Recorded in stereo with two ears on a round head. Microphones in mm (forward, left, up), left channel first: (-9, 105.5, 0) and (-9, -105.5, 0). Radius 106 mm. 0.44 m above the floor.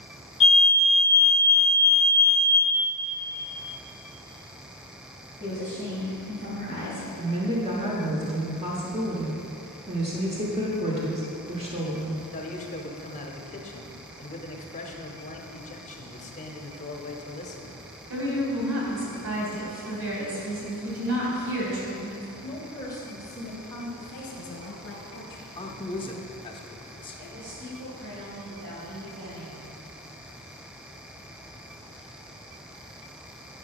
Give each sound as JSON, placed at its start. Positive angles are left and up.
{"t": 0.4, "sound": "a fire alarm", "side_deg": 0, "distance_m": 1.9}
{"t": 5.4, "sound": "a woman speaking", "side_deg": -50, "distance_m": 3.0}
{"t": 7.2, "sound": "a woman speaking", "side_deg": -25, "distance_m": 1.1}
{"t": 12.3, "sound": "a man speaking", "side_deg": 30, "distance_m": 0.9}
{"t": 18.1, "sound": "a woman speaking", "side_deg": -55, "distance_m": 3.0}
{"t": 22.4, "sound": "a woman speaking", "side_deg": 15, "distance_m": 1.6}
{"t": 24.0, "sound": "a woman speaking", "side_deg": 60, "distance_m": 2.5}
{"t": 25.6, "sound": "a man speaking", "side_deg": 20, "distance_m": 0.7}
{"t": 27.2, "sound": "a woman speaking", "side_deg": -65, "distance_m": 3.0}